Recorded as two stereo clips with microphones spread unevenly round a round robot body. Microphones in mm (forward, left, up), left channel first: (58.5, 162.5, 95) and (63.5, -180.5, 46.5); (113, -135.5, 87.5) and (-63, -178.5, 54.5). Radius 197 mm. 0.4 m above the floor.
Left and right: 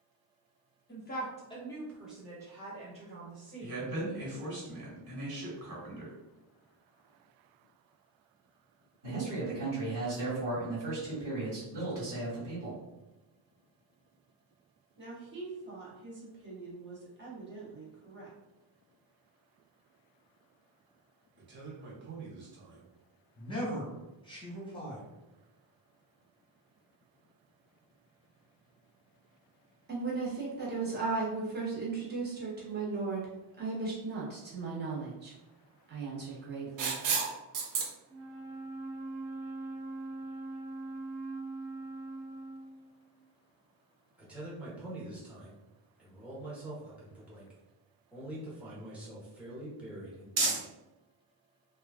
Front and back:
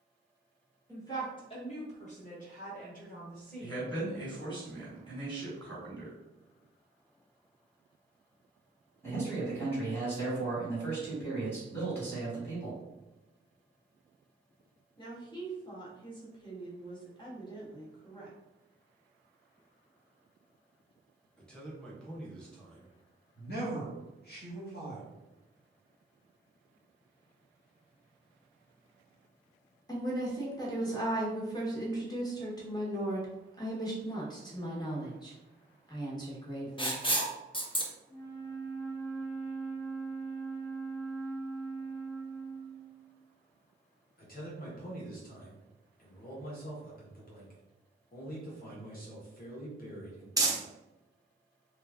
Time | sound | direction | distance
0.9 | a woman speaking | 90° left | 0.9 m
3.6 | a man speaking | 55° right | 2.0 m
9.0 | a man speaking | 70° right | 1.9 m
15.0 | a woman speaking | 55° right | 1.4 m
21.4 | a man speaking | 85° right | 0.9 m
23.4 | a man speaking | 10° left | 1.3 m
29.9 | a woman speaking | 60° right | 1.2 m
34.0 | a woman speaking | 60° right | 1.3 m
36.8 | writing | 55° right | 0.7 m
38.1 | a flute | 70° right | 1.3 m
44.2 | a man speaking | 15° right | 1.0 m
50.4 | crumpling | 110° right | 0.9 m